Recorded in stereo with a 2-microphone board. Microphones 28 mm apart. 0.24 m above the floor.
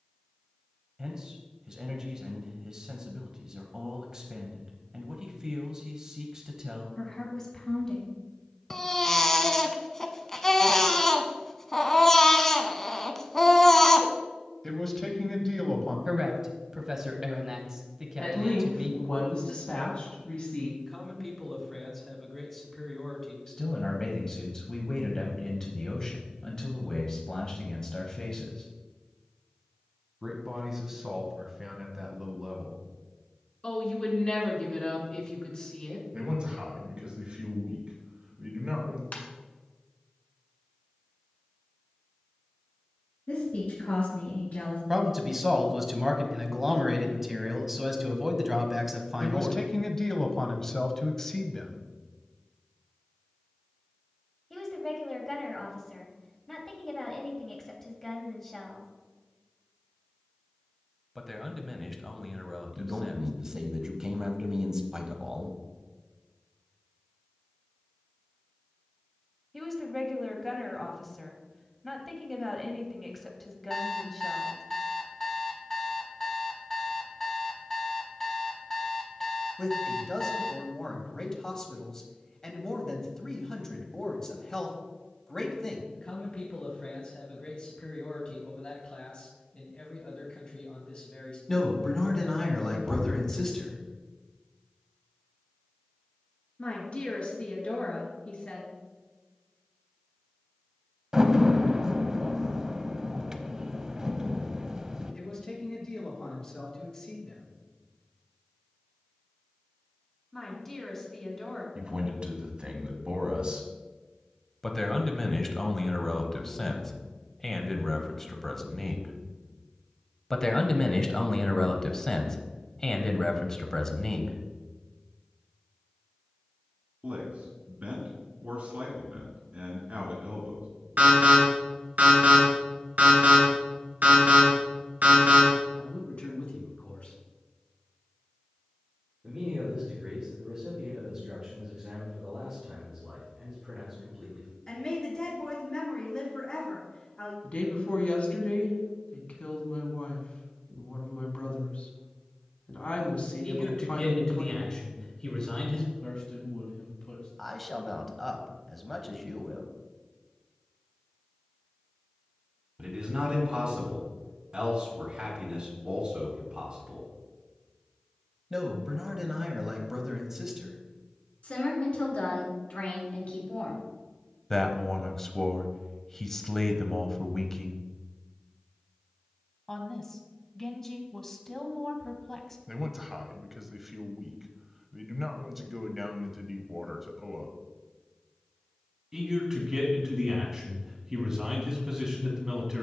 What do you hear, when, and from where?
1.0 s a man speaking: 20° right (ahead or behind), 1.1 m
7.0 s a woman speaking: 20° left (ahead or behind), 1.9 m
8.7 s a baby crying: 15° left (ahead or behind), 0.8 m
14.6 s a man speaking: 15° left (ahead or behind), 1.5 m
16.1 s a man speaking: 20° right (ahead or behind), 1.2 m
18.2 s a woman speaking: 45° left (ahead or behind), 1.9 m
20.8 s a man speaking: 10° left (ahead or behind), 2.5 m
23.5 s a man speaking: 25° left (ahead or behind), 1.2 m
30.2 s a man speaking: 20° right (ahead or behind), 1.3 m
33.6 s a woman speaking: 35° left (ahead or behind), 3 m
36.1 s a man speaking: 35° right (ahead or behind), 3 m
39.1 s a ringtone: 65° left (ahead or behind), 1.7 m
43.3 s a woman speaking: 65° left (ahead or behind), 3 m
44.9 s a man speaking: 10° right (ahead or behind), 1.3 m
49.2 s a man speaking: 15° left (ahead or behind), 1.0 m
54.5 s a woman speaking: 15° left (ahead or behind), 1.5 m
61.1 s a man speaking: 5° left (ahead or behind), 1.0 m
62.7 s a man speaking: 20° right (ahead or behind), 1.0 m
69.5 s a woman speaking: 5° left (ahead or behind), 1.5 m
73.7 s an alarm clock: 15° left (ahead or behind), 1.2 m
79.6 s a man speaking: 20° left (ahead or behind), 1.5 m
85.9 s a man speaking: 40° left (ahead or behind), 1.6 m
91.5 s a man speaking: 15° left (ahead or behind), 2.5 m
92.8 s knocking: 70° right (ahead or behind), 4 m
96.6 s a woman speaking: 45° left (ahead or behind), 3.5 m
101.1 s a door slam: 20° right (ahead or behind), 0.8 m
105.1 s a man speaking: 30° left (ahead or behind), 4 m
110.3 s a woman speaking: 10° left (ahead or behind), 2.5 m
111.8 s a man speaking: 35° right (ahead or behind), 1.8 m
114.6 s a man speaking: 15° left (ahead or behind), 1.1 m
120.3 s a man speaking: 20° left (ahead or behind), 0.9 m
127.0 s a man speaking: 60° right (ahead or behind), 2.5 m
131.0 s an alarm: 70° right (ahead or behind), 4 m
135.8 s a man speaking: 50° left (ahead or behind), 3 m
139.2 s a man speaking: 40° right (ahead or behind), 4 m
144.7 s a woman speaking: 30° left (ahead or behind), 3.5 m
147.4 s a woman speaking: 50° left (ahead or behind), 2 m
153.4 s a man speaking: 30° left (ahead or behind), 3 m
156.0 s a man speaking: 45° left (ahead or behind), 1.8 m
157.4 s a man speaking: 5° left (ahead or behind), 1.2 m
162.8 s a man speaking: 35° right (ahead or behind), 2.5 m
168.5 s a man speaking: 10° right (ahead or behind), 1.4 m
171.4 s a woman speaking: 50° left (ahead or behind), 3.5 m
174.5 s a man speaking: 15° left (ahead or behind), 1.0 m
179.7 s a woman speaking: 15° left (ahead or behind), 1.4 m
182.7 s a man speaking: 5° right (ahead or behind), 1.0 m
189.1 s a man speaking: 20° right (ahead or behind), 1.8 m